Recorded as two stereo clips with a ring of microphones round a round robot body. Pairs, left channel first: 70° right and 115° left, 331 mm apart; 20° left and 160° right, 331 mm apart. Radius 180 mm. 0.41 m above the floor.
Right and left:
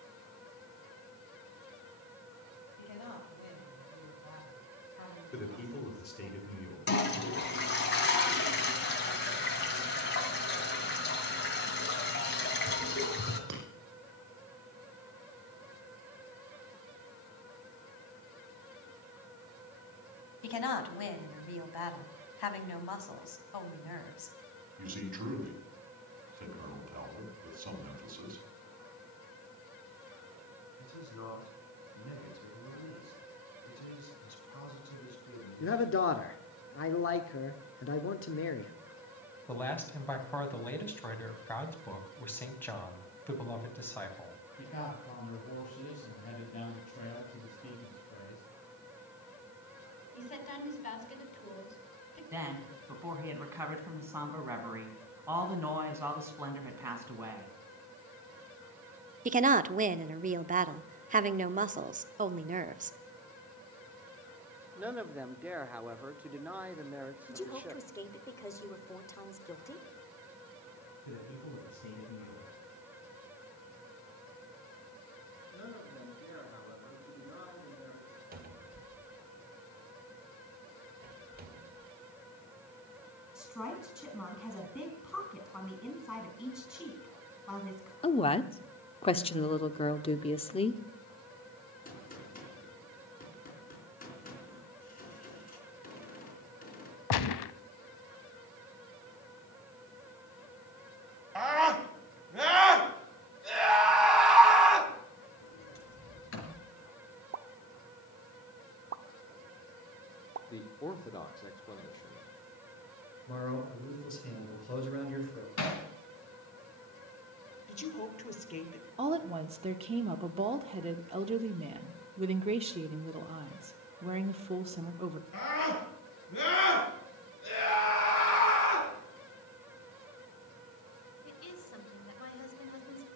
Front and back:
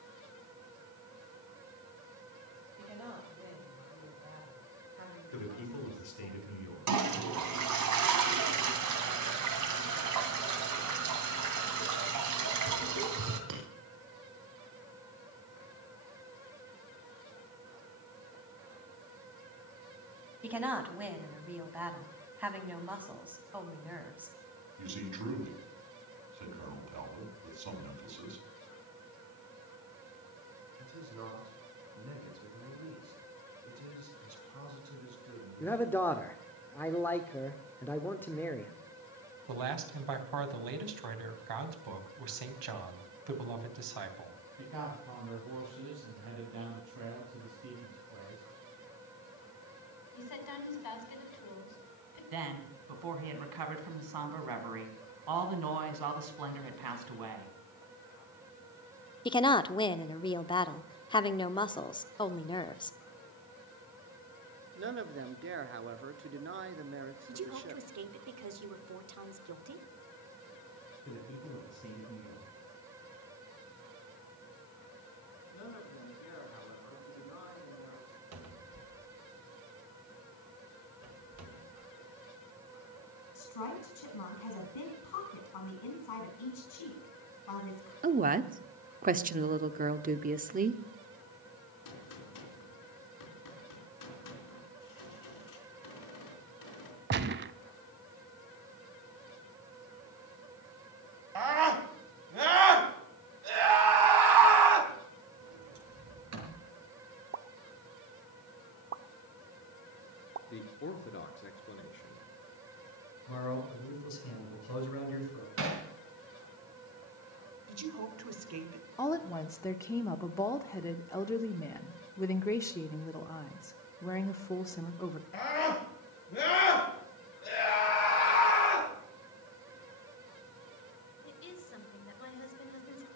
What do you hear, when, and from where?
2.8 s a woman speaking: 70° right, 3.5 m; by 6.3 s 130° right, 3.5 m
5.3 s a man speaking: 10° right, 6 m
6.9 s a toilet flushing: 125° right, 2.5 m
13.5 s breaking glass: 170° left, 5.5 m
20.4 s a woman speaking: 75° right, 3 m
24.8 s a man speaking: 175° left, 4 m
30.8 s a man speaking: 110° right, 5.5 m
35.6 s a man speaking: 60° right, 1.1 m
39.5 s a man speaking: 150° right, 3 m
44.6 s a man speaking: 135° right, 4 m
50.1 s a woman speaking: straight ahead, 4.5 m
52.3 s a woman speaking: 165° right, 3.5 m
59.2 s a woman speaking: 80° left, 0.8 m
64.8 s a man speaking: 165° right, 1.1 m
67.3 s a woman speaking: 145° right, 1.5 m
71.0 s a man speaking: 65° right, 5 m
75.5 s a man speaking: 15° right, 6 m
78.3 s a cupboard door: 170° left, 2 m
83.3 s a woman speaking: 15° left, 3.5 m
88.0 s a woman speaking: 125° right, 0.9 m
91.8 s a gunshot: 5° right, 4 m
97.1 s a gunshot: 100° right, 0.7 m
101.3 s a scream: 160° right, 3.5 m
105.4 s a sliding door: 120° right, 5.5 m
107.3 s a pop: 155° left, 0.6 m
110.5 s a man speaking: straight ahead, 1.3 m
113.3 s a man speaking: straight ahead, 5.5 m
115.6 s hammering: 110° right, 4 m
117.7 s a woman speaking: 130° right, 2.5 m
119.0 s a woman speaking: 85° left, 1.1 m
125.3 s a scream: 40° right, 9.5 m
131.2 s a woman speaking: 30° right, 2 m